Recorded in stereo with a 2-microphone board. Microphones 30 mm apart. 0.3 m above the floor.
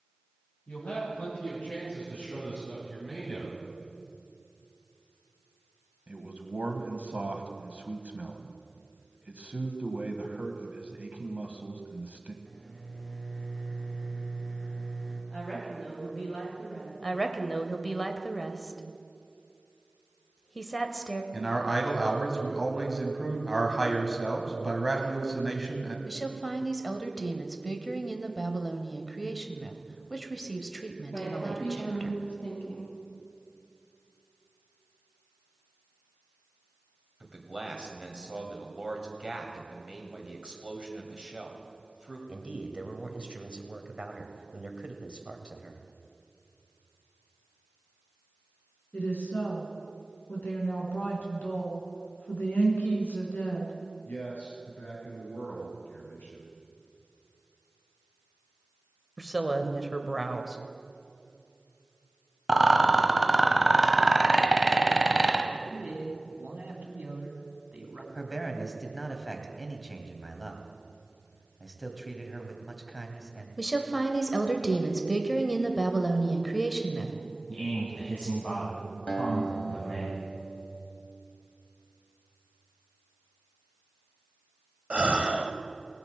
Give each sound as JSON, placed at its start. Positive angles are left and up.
{"t": 0.7, "sound": "a man speaking", "side_deg": 70, "distance_m": 5.5}
{"t": 6.1, "sound": "a man speaking", "side_deg": -45, "distance_m": 1.4}
{"t": 12.4, "sound": "a microwave", "side_deg": 20, "distance_m": 4.0}
{"t": 15.3, "sound": "a woman speaking", "side_deg": 35, "distance_m": 5.5}
{"t": 17.0, "sound": "a woman speaking", "side_deg": 20, "distance_m": 0.9}
{"t": 21.3, "sound": "a man speaking", "side_deg": -20, "distance_m": 1.9}
{"t": 26.1, "sound": "a woman speaking", "side_deg": 25, "distance_m": 1.0}
{"t": 31.1, "sound": "a woman speaking", "side_deg": 60, "distance_m": 5.5}
{"t": 37.2, "sound": "a man speaking", "side_deg": -30, "distance_m": 1.8}
{"t": 42.3, "sound": "a man speaking", "side_deg": -35, "distance_m": 1.1}
{"t": 48.9, "sound": "a woman speaking", "side_deg": 70, "distance_m": 3.5}
{"t": 54.0, "sound": "a man speaking", "side_deg": 75, "distance_m": 5.5}
{"t": 59.2, "sound": "a woman speaking", "side_deg": -10, "distance_m": 0.9}
{"t": 62.5, "sound": "a rattle", "side_deg": -15, "distance_m": 1.0}
{"t": 65.5, "sound": "a man speaking", "side_deg": -60, "distance_m": 2.5}
{"t": 68.2, "sound": "a man speaking", "side_deg": 10, "distance_m": 1.5}
{"t": 73.6, "sound": "a woman speaking", "side_deg": 0, "distance_m": 0.9}
{"t": 77.5, "sound": "a man speaking", "side_deg": 45, "distance_m": 2.0}
{"t": 79.1, "sound": "a guitar", "side_deg": 40, "distance_m": 1.6}
{"t": 84.9, "sound": "a gasp", "side_deg": -40, "distance_m": 0.7}